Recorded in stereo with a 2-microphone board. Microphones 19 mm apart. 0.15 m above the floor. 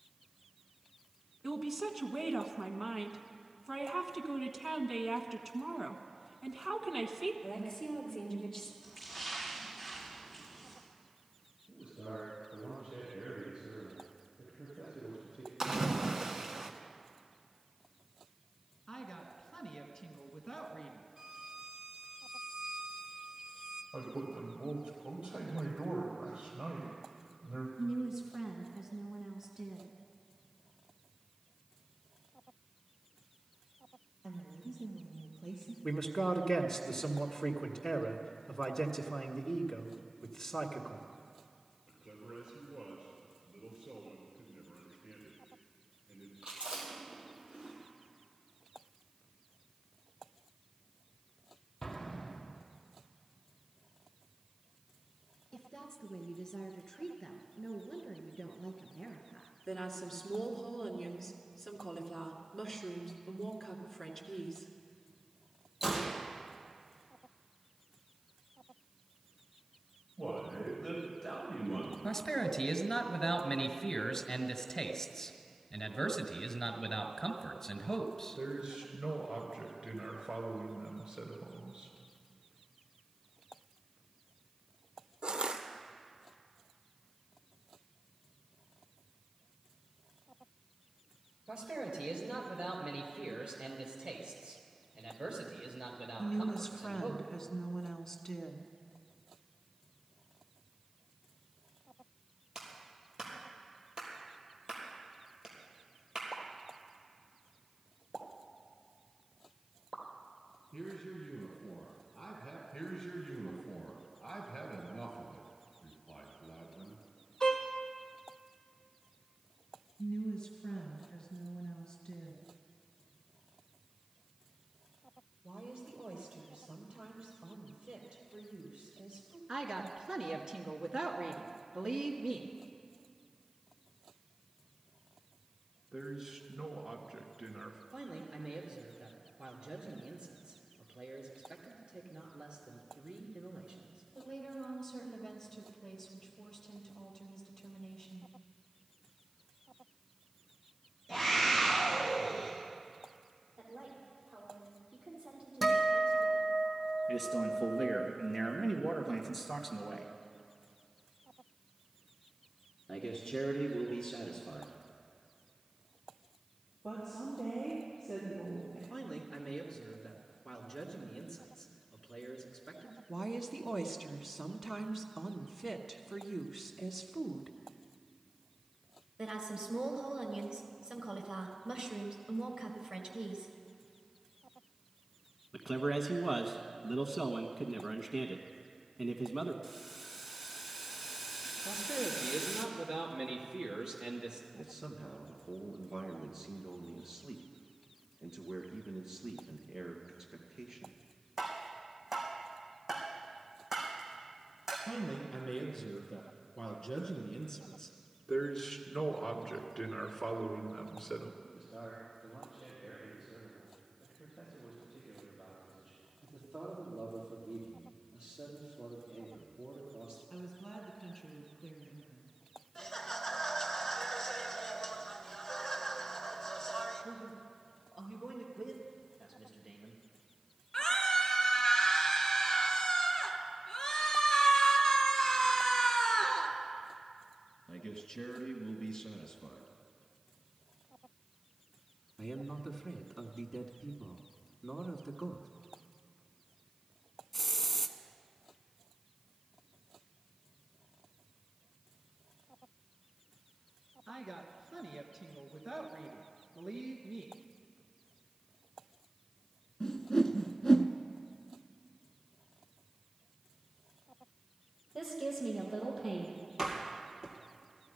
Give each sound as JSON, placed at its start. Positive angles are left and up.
{"t": 1.4, "sound": "a woman speaking", "side_deg": -10, "distance_m": 1.3}
{"t": 7.4, "sound": "a woman speaking", "side_deg": 20, "distance_m": 3.0}
{"t": 8.8, "sound": "a splash", "side_deg": 0, "distance_m": 5.5}
{"t": 11.7, "sound": "a man speaking", "side_deg": -70, "distance_m": 7.0}
{"t": 15.6, "sound": "a splash", "side_deg": -25, "distance_m": 1.3}
{"t": 18.9, "sound": "a woman speaking", "side_deg": 40, "distance_m": 1.8}
{"t": 21.2, "sound": "a violin", "side_deg": -35, "distance_m": 1.0}
{"t": 23.9, "sound": "a man speaking", "side_deg": -60, "distance_m": 4.0}
{"t": 27.8, "sound": "a woman speaking", "side_deg": -20, "distance_m": 1.4}
{"t": 34.2, "sound": "a woman speaking", "side_deg": -15, "distance_m": 4.5}
{"t": 35.8, "sound": "a man speaking", "side_deg": 25, "distance_m": 1.4}
{"t": 41.9, "sound": "a man speaking", "side_deg": -55, "distance_m": 3.0}
{"t": 46.4, "sound": "chewing", "side_deg": -55, "distance_m": 5.0}
{"t": 51.8, "sound": "an explosion", "side_deg": 20, "distance_m": 1.9}
{"t": 55.5, "sound": "a woman speaking", "side_deg": 35, "distance_m": 3.0}
{"t": 59.7, "sound": "a woman speaking", "side_deg": 15, "distance_m": 2.0}
{"t": 65.8, "sound": "a gunshot", "side_deg": -10, "distance_m": 2.5}
{"t": 70.2, "sound": "a man speaking", "side_deg": 15, "distance_m": 7.0}
{"t": 72.0, "sound": "a man speaking", "side_deg": 20, "distance_m": 1.5}
{"t": 78.3, "sound": "a man speaking", "side_deg": -55, "distance_m": 2.5}
{"t": 85.2, "sound": "crushing", "side_deg": -75, "distance_m": 1.1}
{"t": 91.5, "sound": "a man speaking", "side_deg": -55, "distance_m": 3.5}
{"t": 96.2, "sound": "a woman speaking", "side_deg": 25, "distance_m": 1.1}
{"t": 102.5, "sound": "a clap", "side_deg": -35, "distance_m": 3.5}
{"t": 106.3, "sound": "a pop", "side_deg": 35, "distance_m": 2.0}
{"t": 110.7, "sound": "a man speaking", "side_deg": 30, "distance_m": 3.0}
{"t": 112.7, "sound": "a man speaking", "side_deg": 30, "distance_m": 3.0}
{"t": 117.4, "sound": "a violin", "side_deg": 40, "distance_m": 1.8}
{"t": 120.0, "sound": "a woman speaking", "side_deg": 40, "distance_m": 1.9}
{"t": 125.4, "sound": "a woman speaking", "side_deg": -65, "distance_m": 3.5}
{"t": 129.5, "sound": "a woman speaking", "side_deg": -40, "distance_m": 1.6}
{"t": 135.9, "sound": "a man speaking", "side_deg": -25, "distance_m": 1.8}
{"t": 137.9, "sound": "a man speaking", "side_deg": -55, "distance_m": 2.5}
{"t": 144.2, "sound": "a woman speaking", "side_deg": 20, "distance_m": 4.0}
{"t": 151.1, "sound": "a scream", "side_deg": -5, "distance_m": 3.0}
{"t": 153.6, "sound": "a woman speaking", "side_deg": -50, "distance_m": 6.0}
{"t": 155.6, "sound": "a guitar", "side_deg": -5, "distance_m": 2.0}
{"t": 157.1, "sound": "a man speaking", "side_deg": 0, "distance_m": 1.9}
{"t": 162.9, "sound": "a man speaking", "side_deg": 20, "distance_m": 1.7}
{"t": 166.8, "sound": "a woman speaking", "side_deg": 5, "distance_m": 4.0}
{"t": 168.9, "sound": "a man speaking", "side_deg": 10, "distance_m": 2.0}
{"t": 173.1, "sound": "a woman speaking", "side_deg": -10, "distance_m": 1.0}
{"t": 179.2, "sound": "a woman speaking", "side_deg": -45, "distance_m": 2.0}
{"t": 185.5, "sound": "a man speaking", "side_deg": 0, "distance_m": 1.1}
{"t": 189.6, "sound": "boiling", "side_deg": -15, "distance_m": 1.5}
{"t": 191.7, "sound": "a man speaking", "side_deg": -40, "distance_m": 2.5}
{"t": 194.5, "sound": "a man speaking", "side_deg": -25, "distance_m": 2.5}
{"t": 201.4, "sound": "tapping", "side_deg": -20, "distance_m": 3.5}
{"t": 204.9, "sound": "a man speaking", "side_deg": 35, "distance_m": 3.0}
{"t": 208.3, "sound": "a man speaking", "side_deg": 15, "distance_m": 2.0}
{"t": 211.4, "sound": "a man speaking", "side_deg": -10, "distance_m": 5.5}
{"t": 216.2, "sound": "a man speaking", "side_deg": -45, "distance_m": 5.0}
{"t": 220.3, "sound": "a woman speaking", "side_deg": 30, "distance_m": 4.0}
{"t": 222.8, "sound": "laughter", "side_deg": 30, "distance_m": 2.0}
{"t": 227.0, "sound": "a man speaking", "side_deg": -30, "distance_m": 3.5}
{"t": 230.7, "sound": "a scream", "side_deg": 40, "distance_m": 2.0}
{"t": 237.7, "sound": "a man speaking", "side_deg": 35, "distance_m": 1.9}
{"t": 242.2, "sound": "a man speaking", "side_deg": 5, "distance_m": 1.1}
{"t": 247.3, "sound": "a hiss", "side_deg": 5, "distance_m": 0.7}
{"t": 254.1, "sound": "a woman speaking", "side_deg": -15, "distance_m": 1.9}
{"t": 259.8, "sound": "a whoosh", "side_deg": 30, "distance_m": 0.8}
{"t": 264.9, "sound": "a woman speaking", "side_deg": -15, "distance_m": 4.5}
{"t": 266.6, "sound": "a door slam", "side_deg": -25, "distance_m": 2.5}